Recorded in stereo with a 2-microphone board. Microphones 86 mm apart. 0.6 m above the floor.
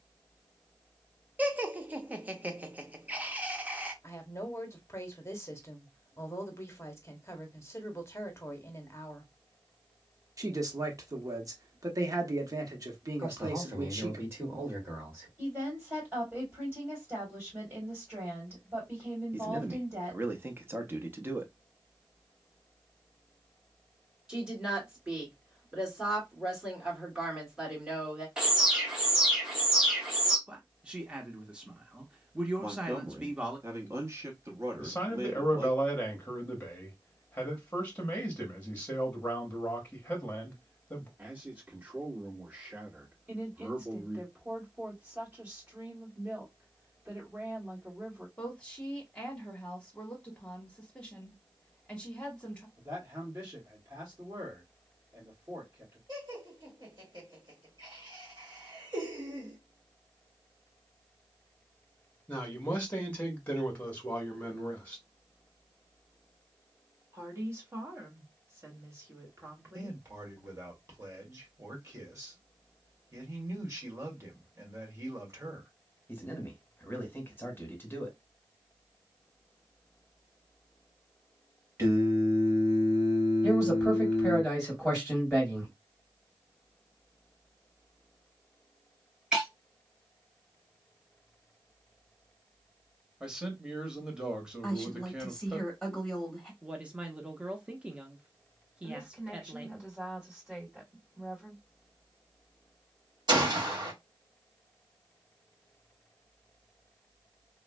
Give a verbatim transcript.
I have no words of praise for this system, although the Briefites can cover considerable territory in an hour. She disliked the woods, but they had the advantage of being Across a place in which she could be two older girls. He then set up a printing establishment in the Strand, but became involved in debt. I really think it's our duty to do it. She did not speak, but a soft rustling of her garments let him know that... What? She added with a smile, would your Montgomery, silence be voluntary? Having unshipped the rudder... The sign of the Arabella at anchor in the bay had at first amazed him as he sailed around the rocky headland. The... As its control room was shattered... In an instant re- there poured forth such a stream of milk that it ran like a river. Both she and her house were looked upon with suspicion, and she had some trouble. That Hound Bishop had passed the word, and the fort kept it. Now you must stay and take dinner with us while your men rest. Hardy's farm, said Miss Hewitt promptly. They had parted without pledge or kiss, yet he knew she loved him and that he loved her. He's an enemy. I really think it's our duty to do it. Here was a perfect paradise of question begging. I sent Mears and the dogs over with a can of... I should like to see her ugly old... What is my little girl thinking of? He In asked at length. I desire to state that, Reverend...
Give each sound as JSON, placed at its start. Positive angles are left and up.
{"t": 1.4, "sound": "laughter", "side_deg": -20, "distance_m": 0.6}
{"t": 4.0, "sound": "a woman speaking", "side_deg": 35, "distance_m": 0.8}
{"t": 10.4, "sound": "a man speaking", "side_deg": -40, "distance_m": 0.8}
{"t": 13.2, "sound": "a man speaking", "side_deg": -30, "distance_m": 1.6}
{"t": 15.4, "sound": "a woman speaking", "side_deg": -20, "distance_m": 2.5}
{"t": 19.3, "sound": "a man speaking", "side_deg": -25, "distance_m": 0.6}
{"t": 24.3, "sound": "a woman speaking", "side_deg": -10, "distance_m": 1.7}
{"t": 28.4, "sound": "an alarm", "side_deg": -10, "distance_m": 1.1}
{"t": 30.5, "sound": "a man speaking", "side_deg": -15, "distance_m": 0.6}
{"t": 32.6, "sound": "a man speaking", "side_deg": -35, "distance_m": 0.8}
{"t": 34.8, "sound": "a man speaking", "side_deg": 20, "distance_m": 1.0}
{"t": 41.2, "sound": "a man speaking", "side_deg": -20, "distance_m": 1.4}
{"t": 43.3, "sound": "a woman speaking", "side_deg": -20, "distance_m": 1.7}
{"t": 48.4, "sound": "a woman speaking", "side_deg": 15, "distance_m": 1.2}
{"t": 52.8, "sound": "a man speaking", "side_deg": -20, "distance_m": 1.7}
{"t": 56.1, "sound": "laughter", "side_deg": -40, "distance_m": 1.2}
{"t": 62.3, "sound": "a man speaking", "side_deg": 15, "distance_m": 0.9}
{"t": 67.1, "sound": "a woman speaking", "side_deg": -35, "distance_m": 1.4}
{"t": 69.7, "sound": "a man speaking", "side_deg": -35, "distance_m": 1.5}
{"t": 76.1, "sound": "a man speaking", "side_deg": 25, "distance_m": 1.1}
{"t": 81.8, "sound": "singing", "side_deg": -35, "distance_m": 1.0}
{"t": 83.4, "sound": "a man speaking", "side_deg": -5, "distance_m": 2.5}
{"t": 89.3, "sound": "breaking glass", "side_deg": -15, "distance_m": 2.5}
{"t": 93.2, "sound": "a man speaking", "side_deg": -10, "distance_m": 0.8}
{"t": 94.6, "sound": "a woman speaking", "side_deg": 5, "distance_m": 1.0}
{"t": 96.6, "sound": "a woman speaking", "side_deg": -15, "distance_m": 0.5}
{"t": 98.8, "sound": "a woman speaking", "side_deg": -15, "distance_m": 2.5}
{"t": 103.3, "sound": "a gunshot", "side_deg": -55, "distance_m": 1.2}